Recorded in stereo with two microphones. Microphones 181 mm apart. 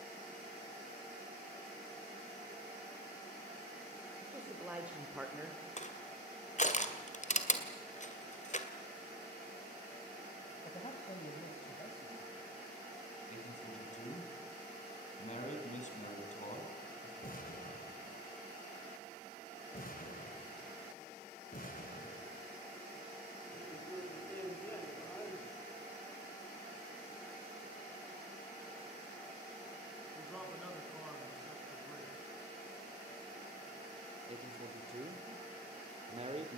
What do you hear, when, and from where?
4.2 s a man speaking: 10° right (ahead or behind), 2.5 m; by 5.6 s 5° right (ahead or behind), 1.5 m
5.8 s crushing: 40° left (ahead or behind), 2 m
10.7 s a man speaking: 35° left (ahead or behind), 2.5 m
13.3 s a man speaking: 40° left (ahead or behind), 4.5 m
17.2 s an explosion: 50° left (ahead or behind), 2.5 m
23.5 s a man speaking: 10° left (ahead or behind), 3 m
30.1 s a man speaking: centre (ahead or behind), 4.5 m
34.3 s a man speaking: 35° right (ahead or behind), 1.5 m